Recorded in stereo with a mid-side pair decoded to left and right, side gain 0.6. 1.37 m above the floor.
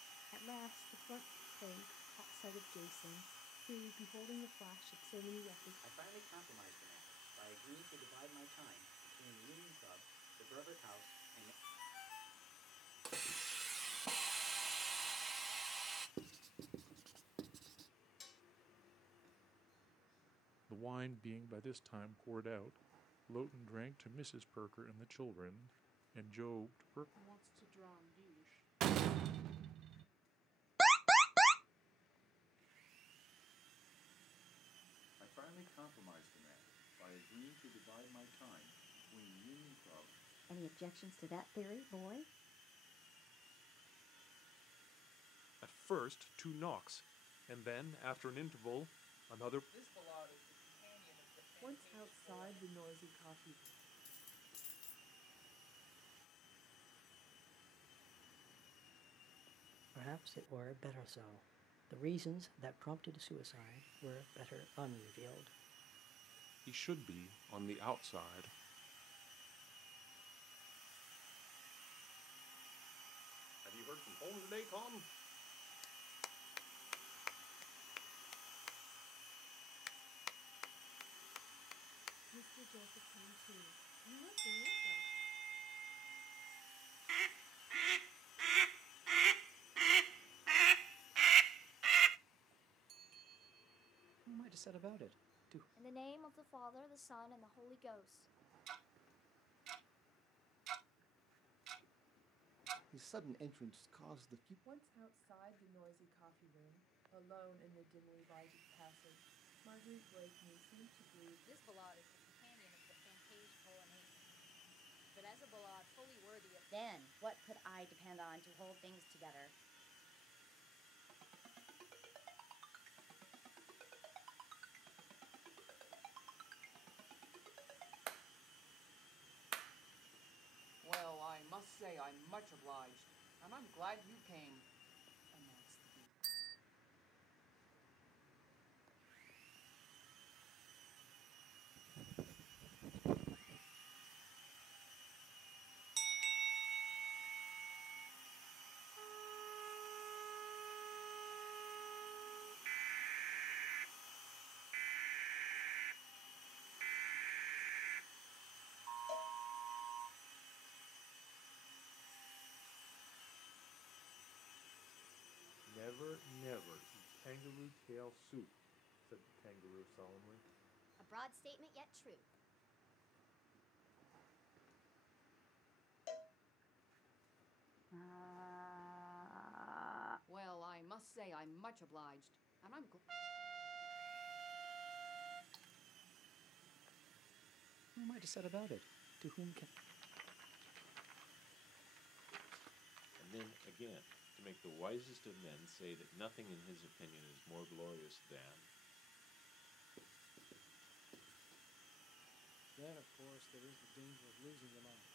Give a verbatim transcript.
At last, the front bay caught sight of Jason, who, beholding the flash of so many weapons... I finally compromised the matter by agreeing to divide my time between the Union Club, the Brevoort House, and... The wine being by this time poured out, Lowton drank to Missus Perker and the children, and Job to Perker. Wants to drown Vish. I finally compromised the matter by agreeing to divide my time between the Union Club. Any objections to that theory, boy? At first, two knocks, and then, after an interval, another... This ballad is the companion of the... Once outside the noisy coffee... Perhaps it were better so. The reasons that prompted suicide were better unrevealed. He should be on the outside. Have you heard from home today, Tom? Mister Joseph came too. You must be with us. Who am I to set about it? Do. In the name of the Father, the Son, and the Holy Ghost. His sudden entrance caused the few... Once outside the noisy coffee room, alone in the dimly lighted passage, Marguerite Blakeney seemed to breathe. This ballad is the companion of the Fantasia Polonaise, but as a ballad fully worthy of... Then, what could I depend on to hold things together? Well, I must say I'm much obliged, and I'm glad you came. And that's the beat. Never, never eat kangaroo tail soup, said the kangaroo solemnly. A broad statement, yet true. Uh... Well, I must say I'm much obliged, and I'm glad. Who am I to set about it? To whom can... And then, again, to make the wisest of men say that nothing in his opinion is more glorious than... Then, of course, there is the danger of losing them all.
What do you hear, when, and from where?
0.3 s a woman speaking: 55° left, 0.7 m
5.8 s a man speaking: 70° right, 2.5 m
11.6 s a ringtone: 65° left, 0.7 m
13.1 s a hiss: 20° right, 1.4 m
16.2 s writing: 40° right, 0.7 m
18.2 s dishes clattering: 35° left, 1.2 m
20.7 s a man speaking: 20° right, 0.5 m
27.1 s a woman speaking: 20° right, 2.0 m
28.8 s a door slam: 55° right, 0.9 m
30.8 s an alarm: 10° right, 0.8 m
35.2 s a man speaking: 50° left, 2 m
40.5 s a woman speaking: 30° left, 0.7 m
45.6 s a man speaking: 50° left, 0.6 m
49.7 s a woman speaking: 70° left, 3 m
51.6 s a woman speaking: 25° right, 1.4 m
53.6 s a dropped coin: 70° left, 3.5 m
60.0 s a man speaking: 45° right, 0.9 m
66.7 s a man speaking: 40° right, 0.7 m
73.7 s a man speaking: 20° left, 1.9 m
75.8 s a clap: 50° left, 0.5 m
82.3 s a woman speaking: 60° left, 1.5 m
84.4 s a bell: 50° right, 1.6 m
87.1 s a scream: 45° right, 1.2 m
92.9 s a bell: 50° right, 2 m
94.3 s a man speaking: 55° right, 0.9 m
95.8 s a woman speaking: 25° left, 1.0 m
98.7 s ticking: 55° right, 2.5 m
102.9 s a man speaking: 30° right, 1.1 m
104.7 s a woman speaking: 55° right, 3 m
111.5 s a woman speaking: 35° left, 1.1 m
116.7 s a woman speaking: 20° right, 1.4 m
121.1 s a ringtone: 60° right, 3 m
128.1 s a clap: 55° right, 0.7 m
130.8 s a woman speaking: 35° right, 3 m
136.2 s a bell: 60° right, 2 m
141.8 s breathing: 55° right, 0.6 m
146.0 s a bell: 35° right, 0.6 m
149.0 s a trumpet: 60° right, 2.5 m
152.7 s an alarm: 65° right, 1.4 m
159.1 s a cowbell: 65° left, 2.0 m
165.7 s a man speaking: 50° left, 1.0 m
171.0 s a woman speaking: 5° right, 1.2 m
176.1 s a cowbell: 65° left, 1.0 m
177.9 s frying: 10° left, 0.8 m
180.3 s a woman speaking: 15° left, 1.2 m
183.1 s a trumpet: 35° right, 0.8 m
185.5 s a splash: 35° right, 1.0 m
188.0 s a man speaking: 55° right, 0.6 m
189.8 s a rattle: 60° right, 0.9 m
193.2 s a man speaking: 25° left, 1.3 m
200.0 s writing: 30° right, 1.9 m
202.8 s a man speaking: 30° left, 0.9 m